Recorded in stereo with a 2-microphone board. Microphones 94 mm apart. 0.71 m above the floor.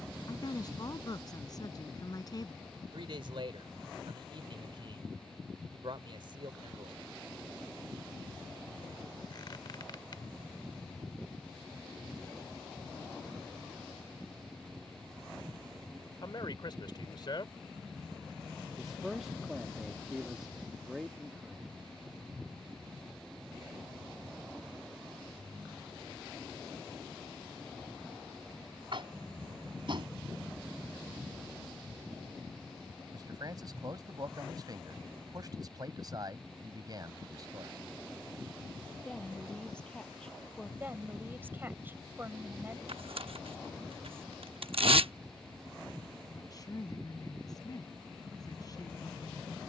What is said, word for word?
I finished all books on the subject on my table. Three days later, on the evening he came, he brought me a sealed envelope. A Merry Christmas to you, sir. His first clam bake gave us great encouragement. Mister Francis closed the book on his finger, pushed his plate aside, and began the story. Then the leaves catch, for then the leaves catch, forming an immense... It surely made a mistake, said she.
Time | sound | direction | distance
0.3 | a woman speaking | 45° left (ahead or behind) | ?
2.9 | a man speaking | 60° right (ahead or behind) | ?
9.3 | a squeak | 50° left (ahead or behind) | ?
16.2 | a man speaking | 50° left (ahead or behind) | ?
18.8 | a man speaking | 5° right (ahead or behind) | ?
25.4 | a ringtone | 35° right (ahead or behind) | ?
28.9 | tapping | 65° right (ahead or behind) | ?
33.1 | a man speaking | 45° right (ahead or behind) | ?
39.0 | a woman speaking | 10° left (ahead or behind) | ?
40.8 | a woman speaking | 20° right (ahead or behind) | ?
42.9 | tearing paper | 75° right (ahead or behind) | ?
46.3 | a woman speaking | 45° left (ahead or behind) | ?